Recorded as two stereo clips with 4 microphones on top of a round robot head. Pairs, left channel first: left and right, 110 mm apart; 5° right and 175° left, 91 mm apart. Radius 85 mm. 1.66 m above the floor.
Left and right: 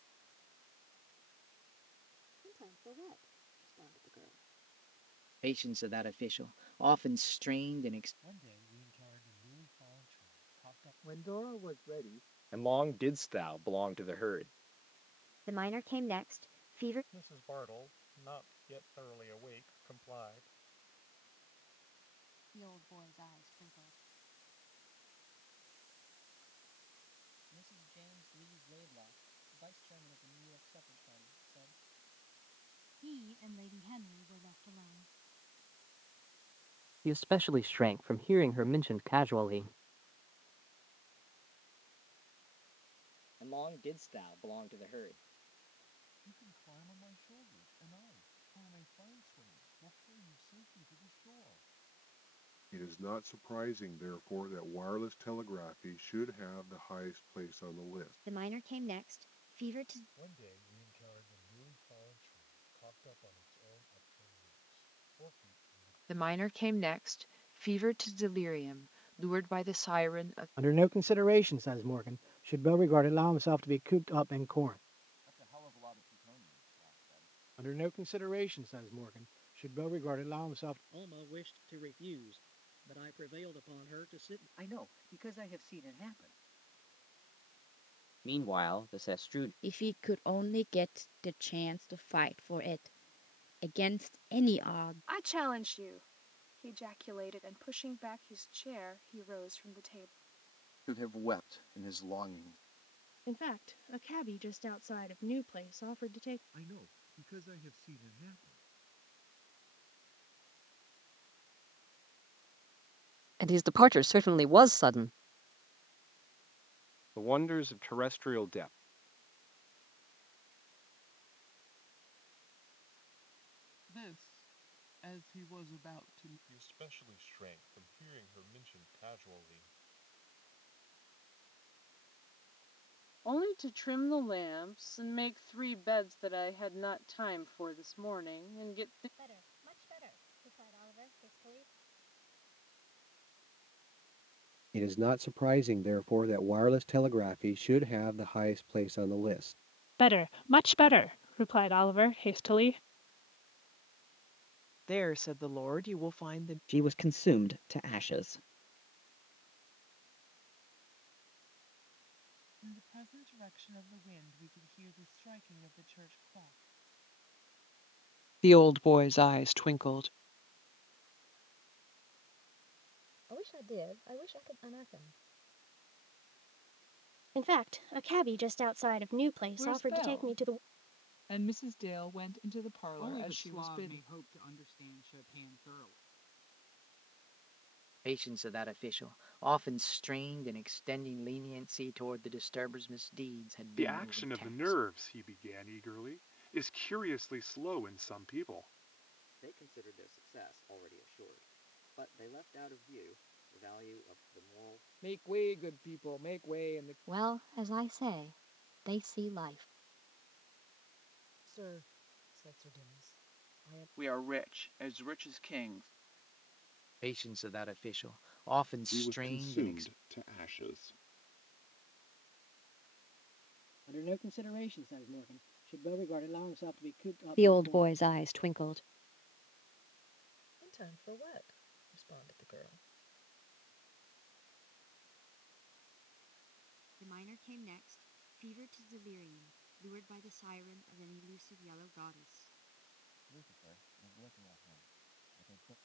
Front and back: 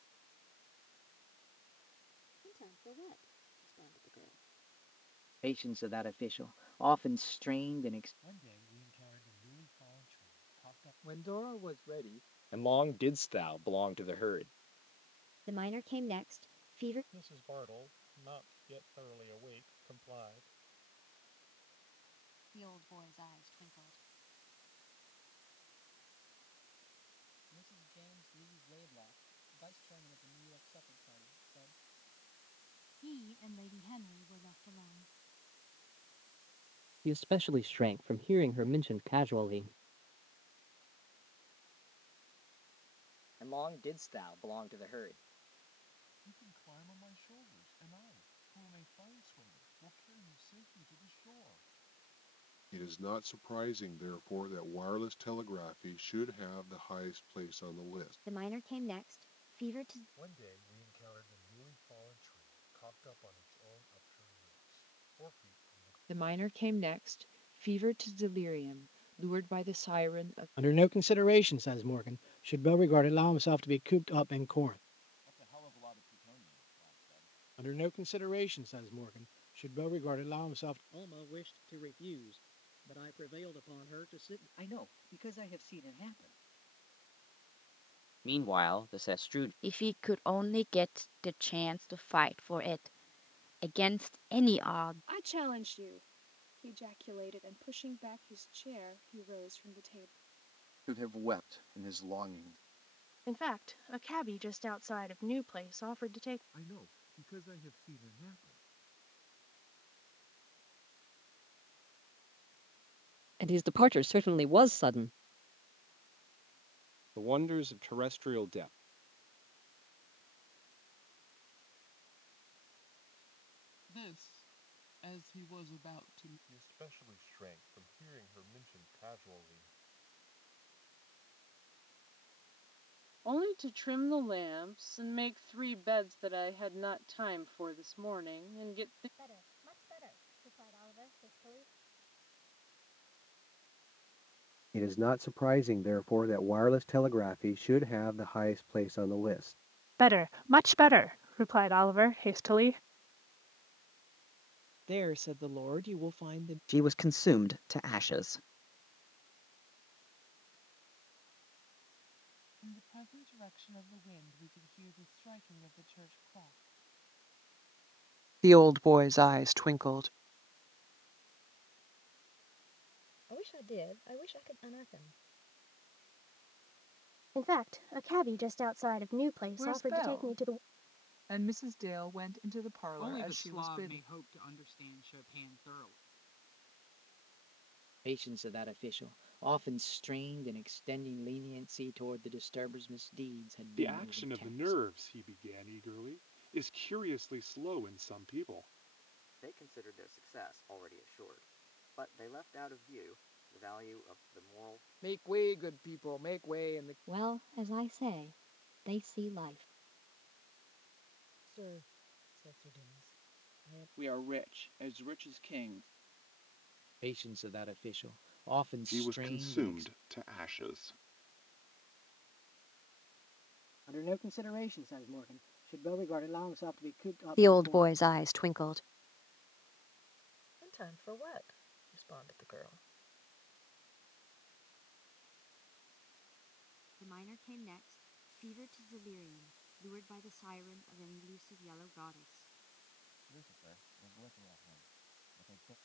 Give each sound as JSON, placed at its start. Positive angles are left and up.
{"t": 2.4, "sound": "a woman speaking", "azimuth_deg": -25}
{"t": 5.4, "sound": "a man speaking", "azimuth_deg": -85}
{"t": 8.2, "sound": "a man speaking", "azimuth_deg": -40}
{"t": 11.0, "sound": "a man speaking", "azimuth_deg": 25}
{"t": 12.5, "sound": "a man speaking", "azimuth_deg": -5}
{"t": 15.5, "sound": "a woman speaking", "azimuth_deg": -160}
{"t": 17.1, "sound": "a man speaking", "azimuth_deg": 160}
{"t": 22.5, "sound": "a woman speaking", "azimuth_deg": 25}
{"t": 27.5, "sound": "a man speaking", "azimuth_deg": -45}
{"t": 33.0, "sound": "a woman speaking", "azimuth_deg": -45}
{"t": 37.0, "sound": "a man speaking", "azimuth_deg": -165}
{"t": 43.4, "sound": "a man speaking", "azimuth_deg": 45}
{"t": 46.2, "sound": "a man speaking", "azimuth_deg": 25}
{"t": 52.7, "sound": "a man speaking", "azimuth_deg": 15}
{"t": 58.3, "sound": "a woman speaking", "azimuth_deg": -95}
{"t": 60.2, "sound": "a man speaking", "azimuth_deg": 45}
{"t": 66.1, "sound": "a woman speaking", "azimuth_deg": -175}
{"t": 70.6, "sound": "a man speaking", "azimuth_deg": -15}
{"t": 75.3, "sound": "a man speaking", "azimuth_deg": -30}
{"t": 77.6, "sound": "a man speaking", "azimuth_deg": -10}
{"t": 80.9, "sound": "a man speaking", "azimuth_deg": -50}
{"t": 84.6, "sound": "a man speaking", "azimuth_deg": -5}
{"t": 88.2, "sound": "a man speaking", "azimuth_deg": 30}
{"t": 89.6, "sound": "a woman speaking", "azimuth_deg": 70}
{"t": 95.1, "sound": "a woman speaking", "azimuth_deg": -170}
{"t": 100.9, "sound": "a man speaking", "azimuth_deg": 140}
{"t": 103.3, "sound": "a woman speaking", "azimuth_deg": 80}
{"t": 106.5, "sound": "a man speaking", "azimuth_deg": -75}
{"t": 113.4, "sound": "a man speaking", "azimuth_deg": -145}
{"t": 117.2, "sound": "a man speaking", "azimuth_deg": 165}
{"t": 123.9, "sound": "a woman speaking", "azimuth_deg": 10}
{"t": 126.5, "sound": "a man speaking", "azimuth_deg": -115}
{"t": 133.2, "sound": "a woman speaking", "azimuth_deg": 140}
{"t": 139.2, "sound": "a woman speaking", "azimuth_deg": -115}
{"t": 144.7, "sound": "a man speaking", "azimuth_deg": -75}
{"t": 150.0, "sound": "a woman speaking", "azimuth_deg": 125}
{"t": 154.9, "sound": "a woman speaking", "azimuth_deg": 170}
{"t": 156.7, "sound": "a man speaking", "azimuth_deg": 45}
{"t": 162.6, "sound": "a woman speaking", "azimuth_deg": -55}
{"t": 168.4, "sound": "a woman speaking", "azimuth_deg": 125}
{"t": 173.3, "sound": "a woman speaking", "azimuth_deg": -25}
{"t": 177.3, "sound": "a woman speaking", "azimuth_deg": -120}
{"t": 179.6, "sound": "a woman speaking", "azimuth_deg": 125}
{"t": 183.0, "sound": "a woman speaking", "azimuth_deg": 30}
{"t": 188.1, "sound": "a man speaking", "azimuth_deg": -170}
{"t": 193.8, "sound": "a man speaking", "azimuth_deg": 170}
{"t": 199.4, "sound": "a man speaking", "azimuth_deg": 60}
{"t": 205.0, "sound": "a woman speaking", "azimuth_deg": 40}
{"t": 207.1, "sound": "a woman speaking", "azimuth_deg": -140}
{"t": 211.5, "sound": "a woman speaking", "azimuth_deg": -145}
{"t": 214.0, "sound": "a woman speaking", "azimuth_deg": -175}
{"t": 217.0, "sound": "a man speaking", "azimuth_deg": 175}
{"t": 218.9, "sound": "a man speaking", "azimuth_deg": 95}
{"t": 223.9, "sound": "a man speaking", "azimuth_deg": 55}
{"t": 227.4, "sound": "a woman speaking", "azimuth_deg": 45}
{"t": 230.6, "sound": "a woman speaking", "azimuth_deg": 65}
{"t": 237.0, "sound": "a woman speaking", "azimuth_deg": -95}
{"t": 243.3, "sound": "a man speaking", "azimuth_deg": 30}